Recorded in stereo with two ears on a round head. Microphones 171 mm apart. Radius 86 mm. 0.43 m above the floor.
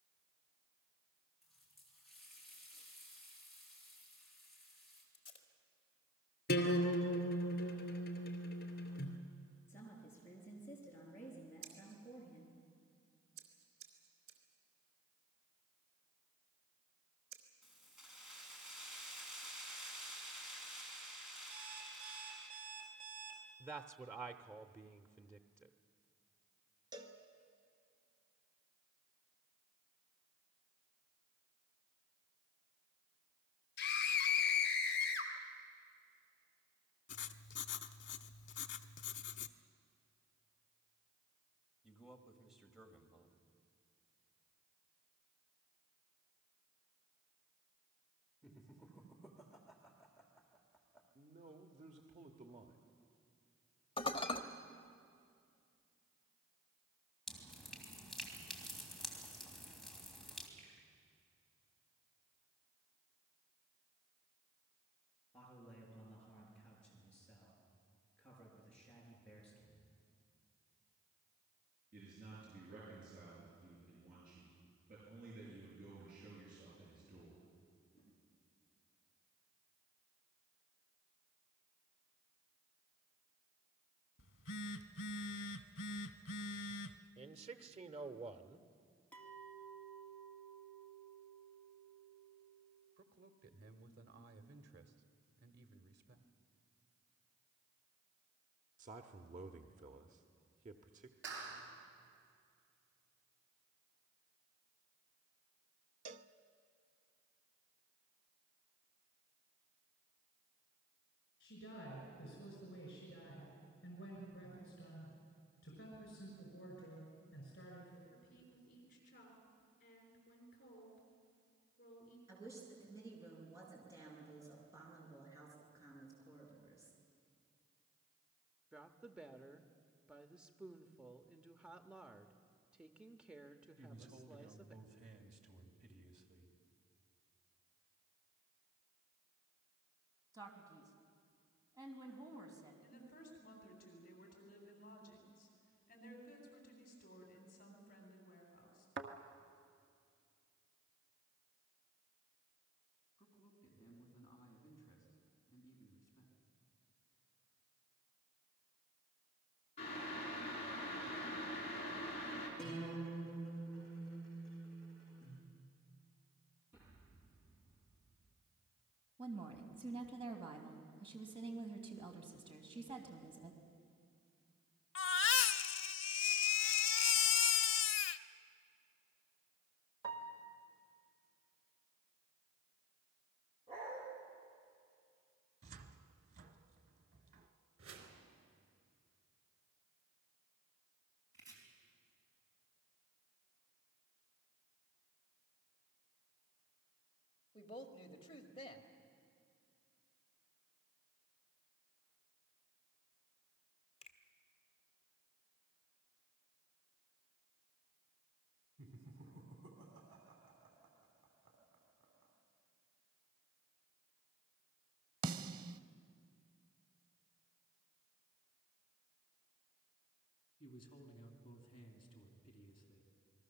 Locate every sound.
1.4 s a running tap: centre (ahead or behind), 5.5 m
5.1 s tape being pulled: 25° left (ahead or behind), 1.9 m
6.5 s a guitar: 50° left (ahead or behind), 2.5 m
9.7 s a woman speaking: 10° left (ahead or behind), 6 m
11.6 s scissors: 85° right, 3.5 m
17.6 s keys jangling: centre (ahead or behind), 3.5 m
21.5 s an alarm clock: 50° right (ahead or behind), 5 m
23.6 s a man speaking: 15° right (ahead or behind), 0.8 m
26.9 s a cowbell: 25° right (ahead or behind), 1.7 m
33.8 s a scream: 55° left (ahead or behind), 3 m
37.1 s writing: 60° left (ahead or behind), 0.8 m
41.8 s a man speaking: centre (ahead or behind), 1.6 m
48.4 s laughter: centre (ahead or behind), 1.7 m
51.1 s a man speaking: 35° right (ahead or behind), 1.3 m
54.0 s dishes clattering: 25° left (ahead or behind), 1.2 m
57.3 s dripping: centre (ahead or behind), 3 m
60.6 s a finger snap: 30° right (ahead or behind), 7.5 m
65.3 s a man speaking: 5° left (ahead or behind), 7 m
71.9 s a man speaking: 45° right (ahead or behind), 6.5 m
77.9 s a whoosh: 35° left (ahead or behind), 6.5 m
84.2 s a phone buzzing: 70° left (ahead or behind), 1.2 m
87.2 s a man speaking: 35° right (ahead or behind), 1.1 m
89.1 s a clink: 5° left (ahead or behind), 1.8 m
93.0 s a man speaking: 60° right (ahead or behind), 1.5 m
98.8 s a man speaking: 40° right (ahead or behind), 1.0 m
101.2 s a clap: 60° right (ahead or behind), 5.5 m
106.0 s a cowbell: 35° right (ahead or behind), 0.6 m
111.4 s a woman speaking: 55° left (ahead or behind), 5.5 m
118.1 s a woman speaking: 40° left (ahead or behind), 6 m
122.3 s a woman speaking: 15° right (ahead or behind), 6.5 m
128.7 s a woman speaking: 5° right (ahead or behind), 0.9 m
133.8 s a man speaking: 40° right (ahead or behind), 2.5 m
140.3 s a man speaking: 20° right (ahead or behind), 3.5 m
142.8 s a woman speaking: 45° left (ahead or behind), 3.5 m
149.0 s a thud: 55° right (ahead or behind), 1.6 m
153.2 s a man speaking: 20° left (ahead or behind), 4.5 m
159.8 s boiling: 30° left (ahead or behind), 4.5 m
162.6 s a guitar: 5° left (ahead or behind), 9 m
166.7 s an explosion: 15° right (ahead or behind), 7 m
169.2 s a woman speaking: 30° right (ahead or behind), 2.5 m
174.9 s a baby crying: 65° left (ahead or behind), 0.7 m
180.0 s a piano: 20° right (ahead or behind), 1.9 m
183.7 s a dog barking: 30° right (ahead or behind), 9 m
185.6 s a cupboard door: 55° right (ahead or behind), 1.7 m
187.8 s a whoosh: 80° right, 3.5 m
191.3 s chopping: 20° right (ahead or behind), 4 m
197.6 s a woman speaking: 25° left (ahead or behind), 1.7 m
204.0 s a finger snap: 30° left (ahead or behind), 1.2 m
208.8 s laughter: 75° right (ahead or behind), 2.5 m
215.2 s a snare drum: 50° right (ahead or behind), 1.0 m
220.6 s a man speaking: 25° left (ahead or behind), 3 m